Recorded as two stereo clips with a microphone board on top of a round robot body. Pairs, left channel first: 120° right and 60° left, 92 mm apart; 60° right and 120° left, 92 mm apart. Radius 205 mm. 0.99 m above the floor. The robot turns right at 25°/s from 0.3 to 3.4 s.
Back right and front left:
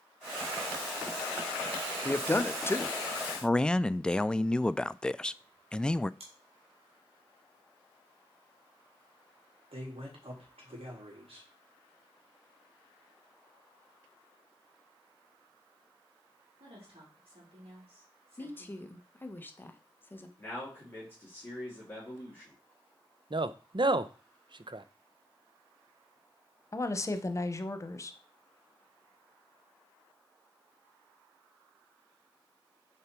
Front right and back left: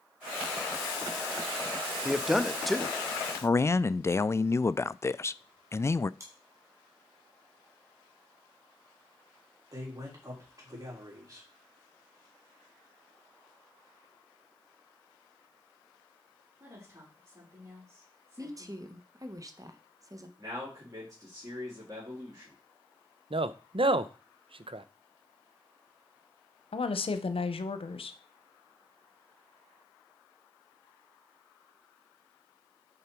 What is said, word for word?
They have done it, too. Moran and Daly knew about this, and they were... They went up to the galleries. Let us talk of something else. Me too. I wish that, says a... Now commenced a series of evolution. No, no, she cried. I want to save the Nyjorders.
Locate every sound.
2.0 s a man speaking: 165° right, 0.8 m; by 3.0 s 145° right, 0.8 m
3.4 s a man speaking: 50° right, 0.5 m
6.2 s chewing: 60° left, 2 m
9.7 s a man speaking: 70° left, 4 m
16.6 s a woman speaking: 60° left, 4.5 m
18.4 s a woman speaking: 170° left, 1.1 m
20.4 s a man speaking: 170° left, 3 m
23.3 s a man speaking: 95° left, 0.6 m
26.7 s a woman speaking: 60° right, 0.8 m